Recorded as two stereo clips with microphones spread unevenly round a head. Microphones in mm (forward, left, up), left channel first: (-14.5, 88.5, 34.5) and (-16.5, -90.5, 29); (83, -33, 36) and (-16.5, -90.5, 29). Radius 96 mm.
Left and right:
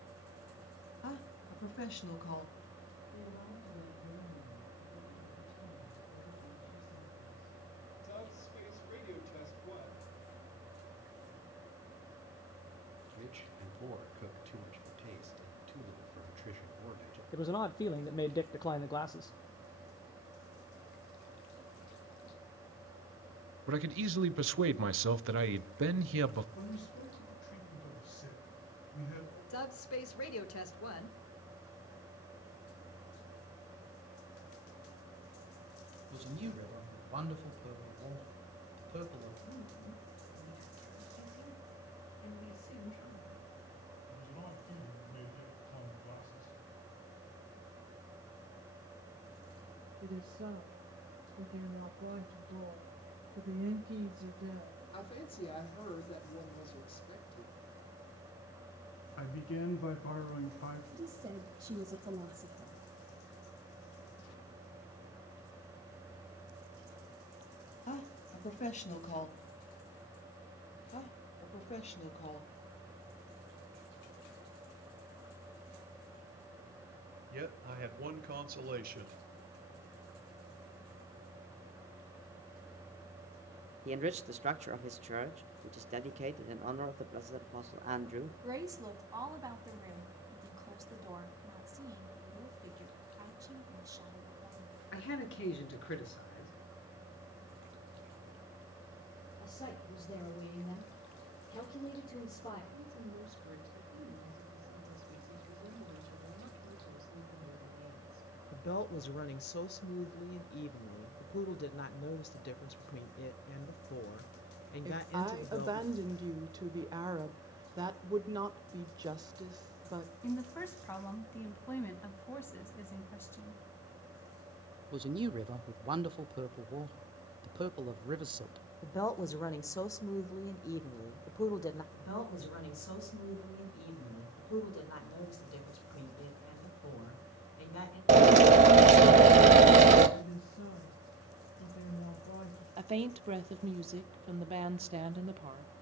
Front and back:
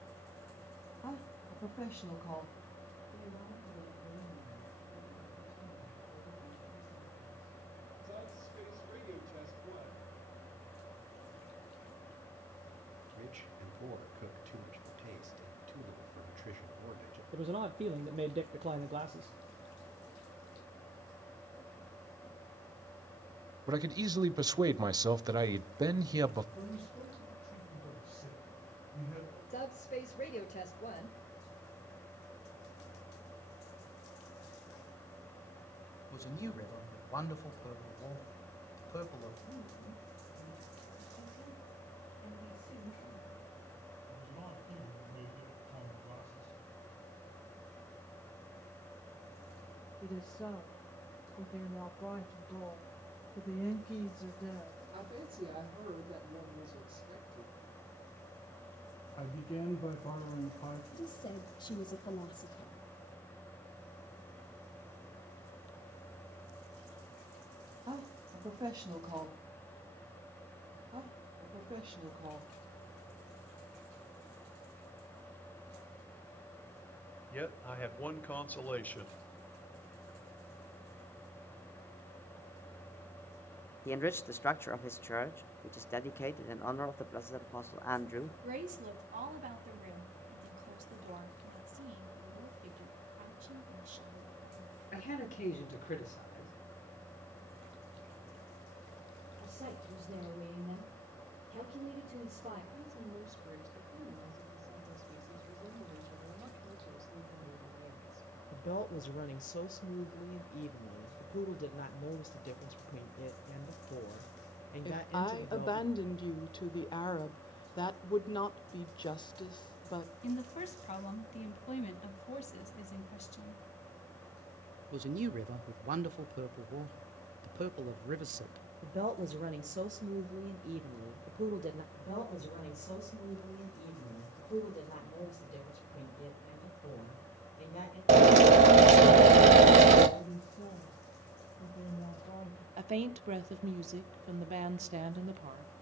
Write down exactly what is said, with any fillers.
Ah, a professional call. Does space radio test what? Rich and poor cook too much for taste and too little for nutrition or vegetable. It was an odd feeling that made Dick decline the glasses. But I could easily persuade myself that I had been here before. Does space radio test one? It was a new river with wonderful purple water. Purple of blue. And we soon tried. It was an odd feeling that made Dick decline the glasses. It is so. We dare not bright and broad, for the Yankees are dead. I fancy I heard that one was expected. I began by borrowing five. It is said she is a philosopher. Ah, a professional call. Ah, a professional call. Yet I had one consolation. He enriched the structure of his church, which is dedicated in honor of the Blessed Apostle Andrew. Grace looked all about the room, but then closed the door, not seeing a little figure crouching in the shadow behind. I had occasion to criticize. A sight was there awaiting them, calculated to inspire. In most groups, the criminals of this evil species resemble each other much more closely than human beings. The belt was running so smoothly and evenly, the poodle did not notice the difference between it and before, and got into the belt. If I abandoned you to the Arab, that would not be justice, but... In the first problem, the employment of horses is in question. It was a new river with wonderful purple water, the purple of river silt. The belt was running so smoothly and evenly, the poodle did not... The belt was running so smoothly and evenly, the poodle did not notice the difference between it and before, and got into... A faint breath of music from the bandstand in the park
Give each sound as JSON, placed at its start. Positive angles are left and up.
{"t": 1.0, "sound": "a woman speaking", "azimuth_deg": 105, "distance_m": 2.0}
{"t": 3.1, "sound": "a woman speaking", "azimuth_deg": 100, "distance_m": 6.0}
{"t": 8.0, "sound": "a woman speaking", "azimuth_deg": 140, "distance_m": 8.0}
{"t": 13.2, "sound": "a man speaking", "azimuth_deg": -145, "distance_m": 3.0}
{"t": 17.3, "sound": "a man speaking", "azimuth_deg": 160, "distance_m": 0.6}
{"t": 23.7, "sound": "a man speaking", "azimuth_deg": -95, "distance_m": 1.0}
{"t": 26.6, "sound": "a man speaking", "azimuth_deg": 115, "distance_m": 6.5}
{"t": 29.5, "sound": "a woman speaking", "azimuth_deg": 80, "distance_m": 1.7}
{"t": 36.1, "sound": "a man speaking", "azimuth_deg": -30, "distance_m": 3.0}
{"t": 39.4, "sound": "a woman speaking", "azimuth_deg": 90, "distance_m": 7.5}
{"t": 44.1, "sound": "a man speaking", "azimuth_deg": 135, "distance_m": 9.0}
{"t": 50.0, "sound": "a woman speaking", "azimuth_deg": -50, "distance_m": 1.8}
{"t": 54.9, "sound": "a woman speaking", "azimuth_deg": 150, "distance_m": 4.0}
{"t": 59.2, "sound": "a man speaking", "azimuth_deg": 100, "distance_m": 1.9}
{"t": 60.9, "sound": "a woman speaking", "azimuth_deg": -20, "distance_m": 1.7}
{"t": 67.9, "sound": "a woman speaking", "azimuth_deg": 140, "distance_m": 2.5}
{"t": 70.9, "sound": "a woman speaking", "azimuth_deg": 145, "distance_m": 2.5}
{"t": 77.3, "sound": "a man speaking", "azimuth_deg": -45, "distance_m": 1.6}
{"t": 83.8, "sound": "a man speaking", "azimuth_deg": -35, "distance_m": 1.0}
{"t": 88.4, "sound": "a woman speaking", "azimuth_deg": -160, "distance_m": 3.0}
{"t": 94.9, "sound": "a man speaking", "azimuth_deg": 65, "distance_m": 4.0}
{"t": 99.4, "sound": "a woman speaking", "azimuth_deg": 150, "distance_m": 6.0}
{"t": 102.7, "sound": "a woman speaking", "azimuth_deg": -85, "distance_m": 3.5}
{"t": 108.5, "sound": "a woman speaking", "azimuth_deg": 55, "distance_m": 1.0}
{"t": 114.8, "sound": "a woman speaking", "azimuth_deg": -20, "distance_m": 1.0}
{"t": 120.2, "sound": "a woman speaking", "azimuth_deg": 10, "distance_m": 2.0}
{"t": 124.9, "sound": "a man speaking", "azimuth_deg": -155, "distance_m": 0.6}
{"t": 128.8, "sound": "a woman speaking", "azimuth_deg": 160, "distance_m": 1.2}
{"t": 131.9, "sound": "a woman speaking", "azimuth_deg": 80, "distance_m": 5.0}
{"t": 138.1, "sound": "a drill", "azimuth_deg": -140, "distance_m": 1.5}
{"t": 140.2, "sound": "a woman speaking", "azimuth_deg": 80, "distance_m": 1.9}
{"t": 142.8, "sound": "a woman speaking", "azimuth_deg": -145, "distance_m": 0.9}